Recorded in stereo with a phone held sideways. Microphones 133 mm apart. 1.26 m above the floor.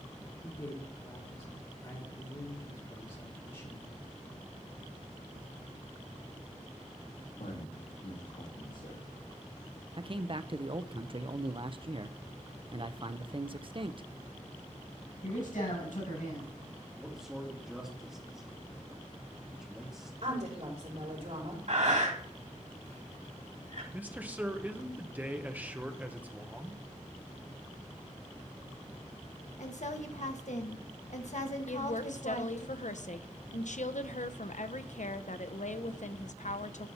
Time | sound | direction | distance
0.4 | a man speaking | 35° left (ahead or behind) | 2.5 m
7.4 | a man speaking | 85° left | 1.9 m
10.0 | a man speaking | 40° right (ahead or behind) | 0.6 m
15.2 | a man speaking | 90° left | 6.5 m
17.0 | a man speaking | 5° right (ahead or behind) | 2.5 m
20.2 | a woman speaking | 60° right (ahead or behind) | 4.5 m
21.7 | breathing | 65° right (ahead or behind) | 2 m
23.9 | a man speaking | 10° right (ahead or behind) | 1.1 m
29.6 | a woman speaking | 65° left (ahead or behind) | 1.3 m
31.7 | a woman speaking | 65° left (ahead or behind) | 0.7 m